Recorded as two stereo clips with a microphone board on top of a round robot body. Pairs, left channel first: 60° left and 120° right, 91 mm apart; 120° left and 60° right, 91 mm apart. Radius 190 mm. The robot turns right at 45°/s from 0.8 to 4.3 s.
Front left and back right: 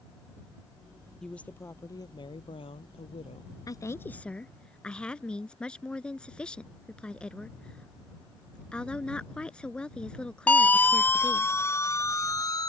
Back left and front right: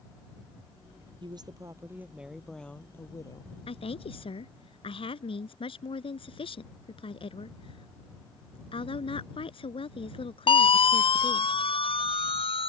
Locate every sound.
1.2 s a woman speaking: 25° right; by 3.5 s 80° left
3.7 s a woman speaking: 110° left; by 11.5 s 140° left
10.5 s a siren: 135° left; by 12.7 s 110° left